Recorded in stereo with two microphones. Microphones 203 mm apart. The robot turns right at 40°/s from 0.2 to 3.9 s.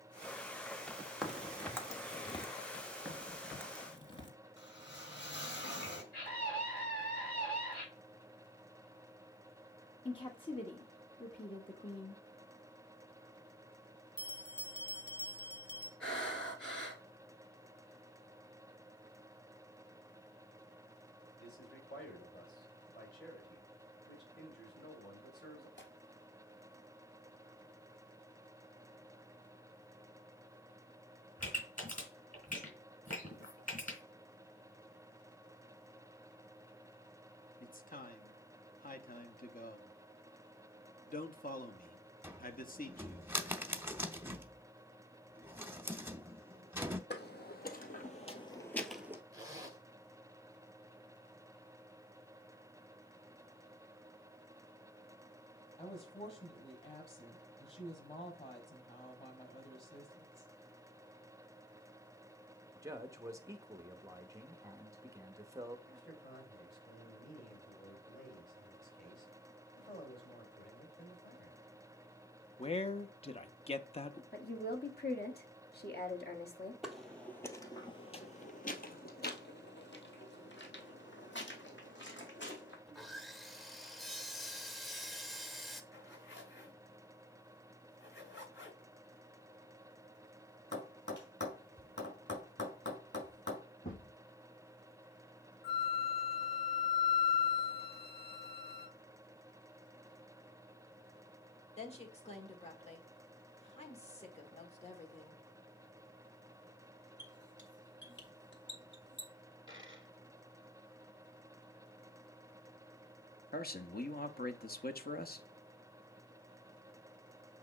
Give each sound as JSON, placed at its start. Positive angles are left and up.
{"t": 1.2, "sound": "a crack", "side_deg": 0, "distance_m": 1.2}
{"t": 3.0, "sound": "a crack", "side_deg": -10, "distance_m": 2.0}
{"t": 4.6, "sound": "a whoosh", "side_deg": 65, "distance_m": 4.0}
{"t": 6.1, "sound": "a scream", "side_deg": 45, "distance_m": 4.5}
{"t": 10.1, "sound": "a woman speaking", "side_deg": 25, "distance_m": 0.9}
{"t": 14.2, "sound": "a bell", "side_deg": -25, "distance_m": 0.9}
{"t": 16.0, "sound": "breathing", "side_deg": 5, "distance_m": 2.5}
{"t": 21.4, "sound": "a man speaking", "side_deg": 55, "distance_m": 3.5}
{"t": 25.8, "sound": "tearing paper", "side_deg": 65, "distance_m": 2.0}
{"t": 31.4, "sound": "a pop", "side_deg": 40, "distance_m": 3.0}
{"t": 37.6, "sound": "a man speaking", "side_deg": 45, "distance_m": 0.8}
{"t": 42.2, "sound": "a cupboard door", "side_deg": -10, "distance_m": 0.7}
{"t": 47.1, "sound": "footsteps", "side_deg": 60, "distance_m": 1.6}
{"t": 49.3, "sound": "a zipper", "side_deg": -15, "distance_m": 1.2}
{"t": 55.8, "sound": "a woman speaking", "side_deg": 30, "distance_m": 4.0}
{"t": 62.7, "sound": "a man speaking", "side_deg": -15, "distance_m": 0.7}
{"t": 65.9, "sound": "a man speaking", "side_deg": 55, "distance_m": 3.5}
{"t": 72.6, "sound": "a man speaking", "side_deg": 30, "distance_m": 0.5}
{"t": 74.3, "sound": "a woman speaking", "side_deg": 55, "distance_m": 1.3}
{"t": 76.8, "sound": "footsteps", "side_deg": 0, "distance_m": 1.1}
{"t": 82.9, "sound": "sawing", "side_deg": 0, "distance_m": 0.8}
{"t": 85.9, "sound": "a zipper", "side_deg": 65, "distance_m": 3.0}
{"t": 90.7, "sound": "tapping", "side_deg": 60, "distance_m": 5.0}
{"t": 93.8, "sound": "a thud", "side_deg": 40, "distance_m": 4.5}
{"t": 95.6, "sound": "a flute", "side_deg": 30, "distance_m": 2.5}
{"t": 101.8, "sound": "a woman speaking", "side_deg": 30, "distance_m": 1.5}
{"t": 107.2, "sound": "a squeak", "side_deg": 65, "distance_m": 1.6}
{"t": 109.7, "sound": "a dropped coin", "side_deg": -20, "distance_m": 1.9}
{"t": 113.5, "sound": "a man speaking", "side_deg": 50, "distance_m": 0.7}